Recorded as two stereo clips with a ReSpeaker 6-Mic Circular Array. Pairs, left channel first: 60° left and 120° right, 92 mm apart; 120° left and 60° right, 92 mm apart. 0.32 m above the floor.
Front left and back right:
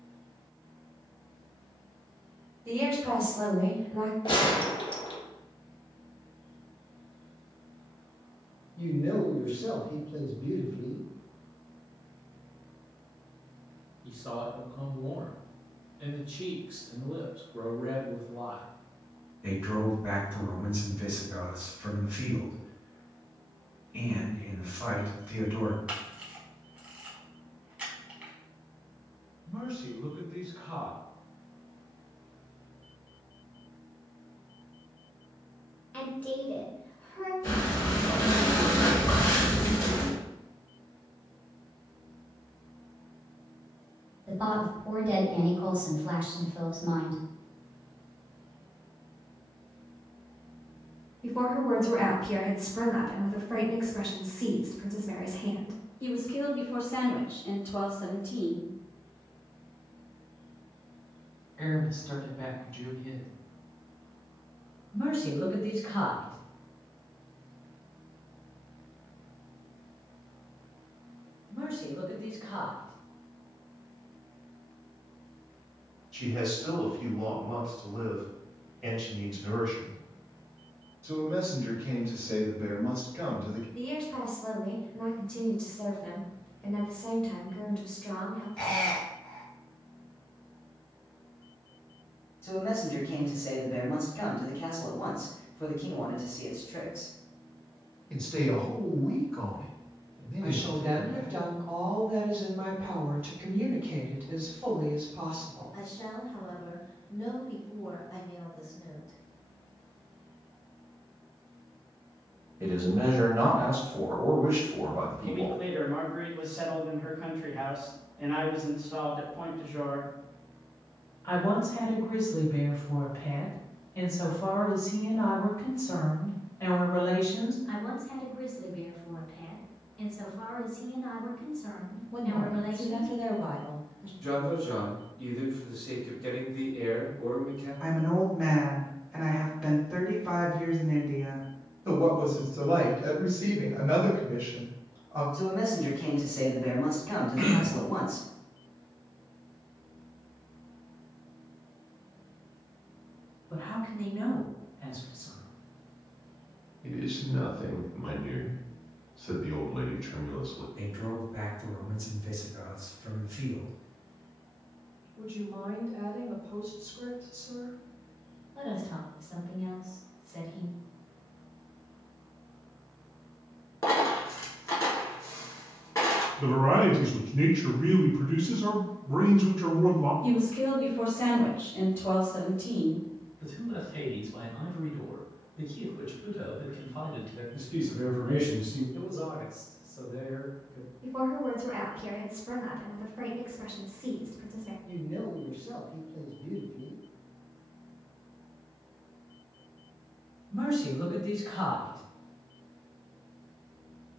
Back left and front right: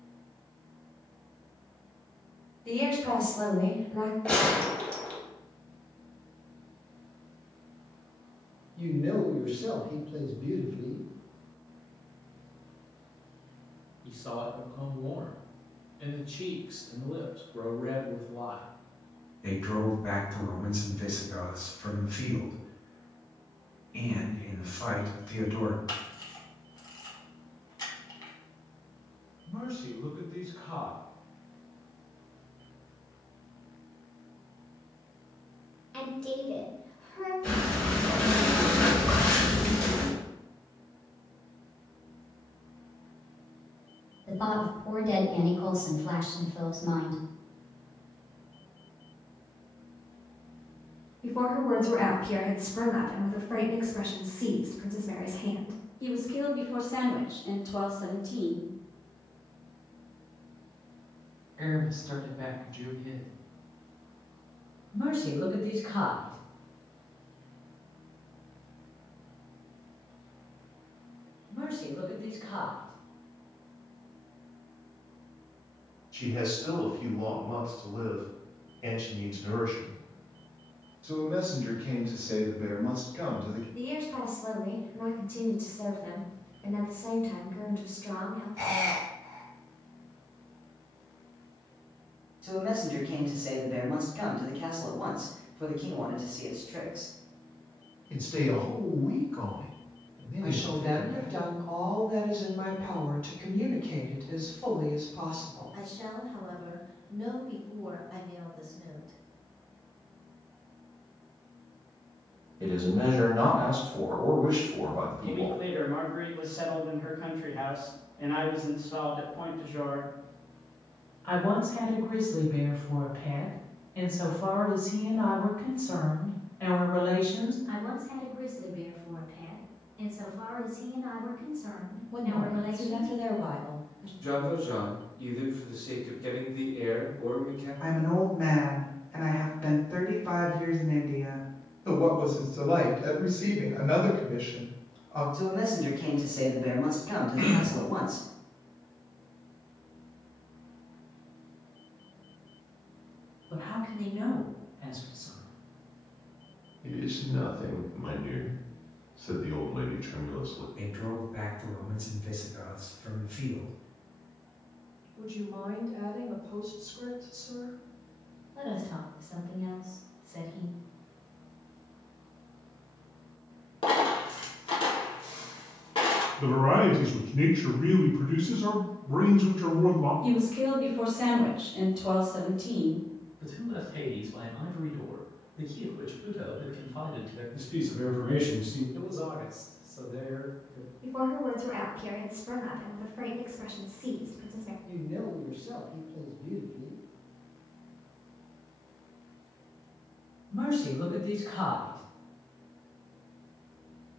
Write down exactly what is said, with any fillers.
The years passed slowly, and I... You know yourself he plays beautifully. He saw it become warm, and the cheeks and lips grow red with light. They drove back the Romans and Visigoths from the field, and in the fight, Theodoric... Mercy, look at these cops. And David, her... The thought of poor dead Annie Coulson flashed into Philip's mind. Before her words were out, Pierre had sprung up and with a frightened expression seized Princess Mary's hand. He was killed before Sandwich in twelve seventeen. Aramis started back where Drew hid. Mercy, look at these kite. Mercy, look at these kite. She has still a few long months to live, and she needs nourishing. So a messenger came to say the bear must come to the... The years passed slowly, and I continued to serve them, and at the same time grew into a strong, healthy... So a messenger came to say the bear must come to the castle at once, for the king wanted to see its tricks. And stay a whole week on it. And then I shall then have done all that is in my power to communicate it as fully as possible. I shall, however, know before I mail this note. It is a measure not asked for or wished for by the people. A week later, Marguerite was settled in her country house, and I was installed at Pointe du Jour. I once had a grizzly bear for a pet, and so far as he and I were concerned, our relations... I once had a grizzly bear for a pet, and so far as he and I were concerned, One our moment. relations... Soon after their arrival... Jean Valjean, either for the sake of getting the air or mechanic... I am an old man, and I have been thirty-five years in India. So what was his delight at receiving another commission of... So a messenger came to say the bear must come to the castle at once. But how can he know? Asked his son. It is nothing, my dear, said the old lady tremulously. They drove back the Romans and Visigoths from the field. Would you mind adding a postscript, sir? Let us talk of something else, said he. The varieties which nature really produces are brains which are more long... He was killed before Sandwich in twelve seventeen. The two left Hades by an ivory door, the key of which Pluto had confided to their... This piece of information seemed... It was August, so there... Before her words were out, Pierre had sprung up and with a frightened expression seized Princess Mary. You know yourself he plays beautifully. Mercy, look at these kites.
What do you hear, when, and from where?
2.6 s a woman speaking: 165° right, 1.7 m
4.2 s a gunshot: 45° left, 0.5 m
8.8 s a man speaking: 25° left, 1.2 m
14.0 s a man speaking: 165° right, 0.9 m
19.4 s a man speaking: straight behind, 1.5 m
25.9 s a camera shutter: 165° left, 0.8 m
29.4 s a man speaking: 50° right, 1.7 m
35.9 s a woman speaking: 60° left, 0.8 m
37.4 s breathing: 50° left, 1.0 m
44.3 s a woman speaking: 175° left, 1.7 m
51.2 s a woman speaking: 140° left, 0.8 m
56.0 s a woman speaking: 110° left, 1.1 m
61.6 s a woman speaking: 120° left, 1.7 m
64.9 s a man speaking: 125° left, 1.9 m
71.5 s a man speaking: 175° right, 1.2 m
76.1 s a man speaking: 150° left, 1.6 m
81.0 s a man speaking: 110° right, 1.0 m
83.8 s a woman speaking: 120° left, 1.0 m
88.6 s a squeak: 15° right, 1.2 m
92.4 s a man speaking: 10° left, 1.2 m
98.1 s a man speaking: 125° left, 0.9 m
100.4 s a woman speaking: 175° right, 1.6 m
105.7 s a woman speaking: 30° left, 1.6 m
112.6 s a man speaking: 75° right, 1.3 m
115.2 s a man speaking: 165° left, 1.4 m
121.2 s a woman speaking: 75° left, 1.3 m
127.7 s a woman speaking: 15° right, 1.0 m
132.1 s a woman speaking: 115° right, 0.9 m
134.2 s a man speaking: 145° left, 1.1 m
137.8 s a woman speaking: 165° left, 1.4 m
141.8 s a woman speaking: 170° right, 1.8 m
145.3 s a man speaking: 120° left, 1.8 m
147.4 s throat clearing: 145° left, 1.0 m
153.5 s a man speaking: 115° left, 1.7 m
156.8 s a man speaking: 135° left, 0.9 m
160.8 s a man speaking: 165° right, 1.4 m
165.2 s a woman speaking: 75° right, 1.0 m
168.6 s a woman speaking: 55° right, 1.2 m
173.8 s a dropped coin: 115° left, 0.9 m
176.4 s a man speaking: 170° left, 0.9 m
180.2 s a woman speaking: 25° left, 1.3 m
183.4 s a man speaking: 125° left, 1.9 m
187.5 s a man speaking: 175° right, 1.8 m
188.9 s a man speaking: 25° left, 1.4 m
191.0 s a woman speaking: 95° right, 0.9 m
194.8 s a man speaking: 95° left, 1.4 m
200.5 s a man speaking: 155° left, 1.8 m